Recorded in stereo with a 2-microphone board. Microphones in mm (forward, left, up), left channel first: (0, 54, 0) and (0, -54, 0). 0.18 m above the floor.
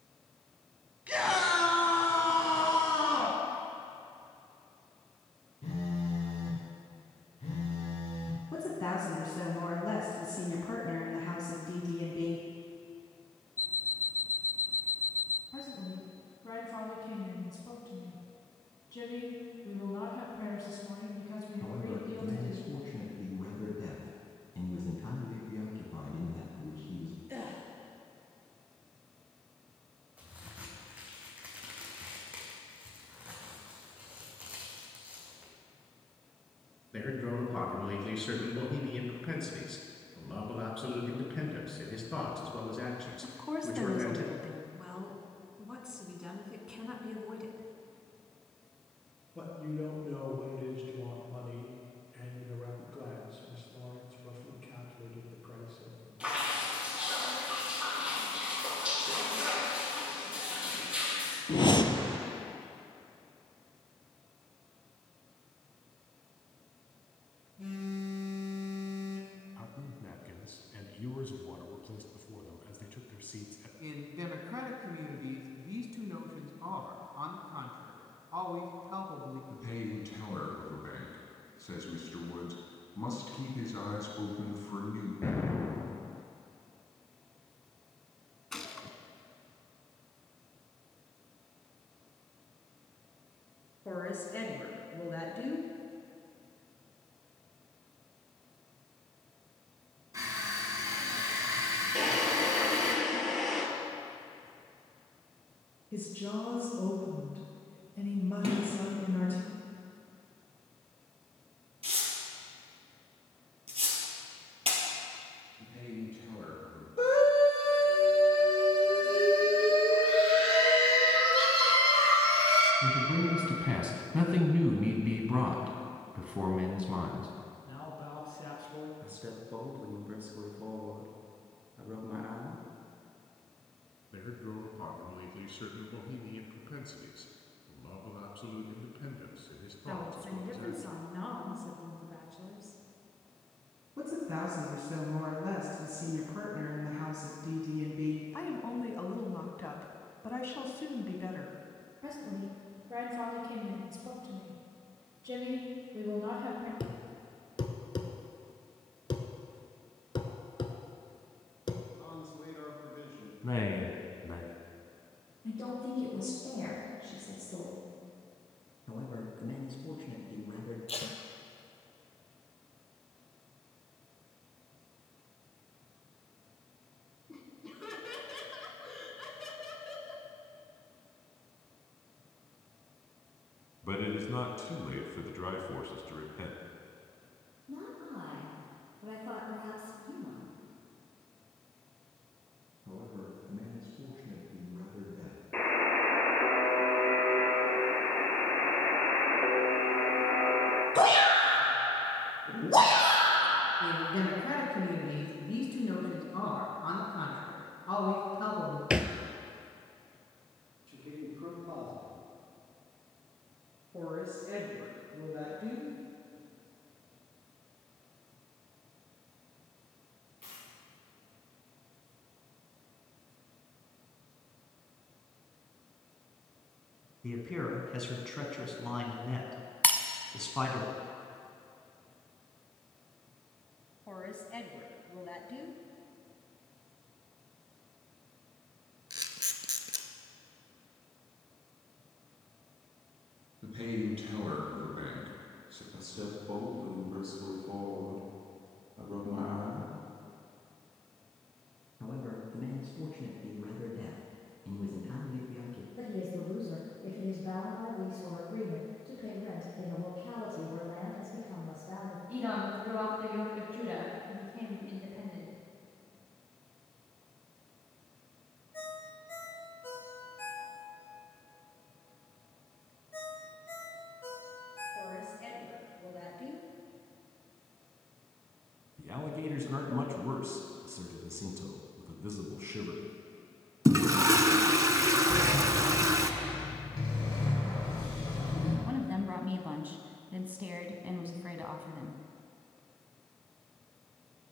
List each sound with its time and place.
1.1 s a scream: 15° right (ahead or behind), 1.3 m; by 3.4 s 50° left (ahead or behind), 2.5 m
5.6 s a phone buzzing: 75° left (ahead or behind), 3 m
8.5 s a woman speaking: 40° left (ahead or behind), 1.6 m
13.6 s an alarm clock: 25° right (ahead or behind), 0.6 m
15.5 s a woman speaking: 35° left (ahead or behind), 1.8 m
21.6 s a man speaking: 35° left (ahead or behind), 1.7 m
27.3 s a gasp: 25° right (ahead or behind), 2 m
30.2 s a crack: 15° right (ahead or behind), 3 m
36.9 s a man speaking: 5° left (ahead or behind), 3 m
43.2 s a woman speaking: 5° right (ahead or behind), 1.1 m
44.8 s a woman speaking: 5° right (ahead or behind), 1.8 m
49.4 s a man speaking: 10° left (ahead or behind), 4.5 m
56.2 s dripping: 10° right (ahead or behind), 4 m
61.5 s a whoosh: 50° left (ahead or behind), 0.7 m
67.6 s a phone buzzing: 10° right (ahead or behind), 2.5 m
69.6 s a man speaking: 15° left (ahead or behind), 1.1 m
73.8 s a man speaking: 35° right (ahead or behind), 1.3 m
79.5 s a man speaking: 30° left (ahead or behind), 1.8 m
85.2 s an explosion: 25° left (ahead or behind), 0.9 m
88.5 s a gunshot: 5° left (ahead or behind), 0.9 m
93.8 s a woman speaking: 20° left (ahead or behind), 2 m
100.1 s crushing: 30° right (ahead or behind), 1.5 m
102.0 s a drawer: centre (ahead or behind), 2 m
105.9 s a woman speaking: 20° left (ahead or behind), 3.5 m
108.4 s a sliding door: 65° right (ahead or behind), 2 m
111.8 s tearing paper: 65° right (ahead or behind), 2.5 m
115.6 s a man speaking: 20° left (ahead or behind), 4 m
117.0 s a scream: 65° left (ahead or behind), 3.5 m
122.8 s a man speaking: 10° right (ahead or behind), 1.4 m
127.7 s a man speaking: 40° left (ahead or behind), 2.5 m
129.0 s a man speaking: 20° right (ahead or behind), 2.5 m
134.1 s a man speaking: 55° left (ahead or behind), 1.6 m
139.9 s a woman speaking: centre (ahead or behind), 2.5 m
144.0 s a woman speaking: 35° right (ahead or behind), 1.9 m
148.3 s a woman speaking: 20° left (ahead or behind), 1.1 m
152.0 s a woman speaking: 35° right (ahead or behind), 3 m
156.8 s a thud: 50° left (ahead or behind), 1.0 m
162.0 s a man speaking: 25° left (ahead or behind), 3 m
163.4 s a man speaking: 35° left (ahead or behind), 1.2 m
165.4 s a woman speaking: 45° left (ahead or behind), 4 m
168.9 s a man speaking: 55° left (ahead or behind), 2 m
170.9 s tape being pulled: 80° left, 1.2 m
177.3 s laughter: 5° left (ahead or behind), 2 m
183.8 s a man speaking: 25° left (ahead or behind), 1.3 m
187.7 s a woman speaking: 50° right (ahead or behind), 4.5 m
192.8 s a man speaking: 40° right (ahead or behind), 2.5 m
195.5 s a buzzer: 15° left (ahead or behind), 2.5 m
200.9 s a shout: 45° left (ahead or behind), 2.5 m
203.8 s a man speaking: 50° left (ahead or behind), 2.5 m
208.9 s a thud: 10° right (ahead or behind), 0.6 m
210.9 s a man speaking: 55° right (ahead or behind), 4.5 m
213.9 s a woman speaking: 30° right (ahead or behind), 3.5 m
220.4 s a dropped coin: 75° right (ahead or behind), 3 m
227.2 s a man speaking: 5° left (ahead or behind), 1.5 m
229.8 s breaking glass: 15° left (ahead or behind), 0.8 m
234.1 s a woman speaking: 15° left (ahead or behind), 1.2 m
239.1 s a camera shutter: 40° right (ahead or behind), 0.6 m
243.6 s a man speaking: 60° right (ahead or behind), 2.5 m
245.9 s a man speaking: 65° right (ahead or behind), 4 m
252.0 s a man speaking: 15° left (ahead or behind), 2.0 m
256.0 s a woman speaking: 50° left (ahead or behind), 3 m
262.3 s a woman speaking: 15° right (ahead or behind), 5 m
268.7 s a ringtone: 20° left (ahead or behind), 1.5 m
274.9 s a woman speaking: 10° left (ahead or behind), 4.5 m
279.0 s a man speaking: 25° right (ahead or behind), 1.6 m
283.9 s a toilet flushing: 35° right (ahead or behind), 0.6 m
285.3 s a sliding door: 40° left (ahead or behind), 3 m
288.9 s a woman speaking: 15° right (ahead or behind), 1.0 m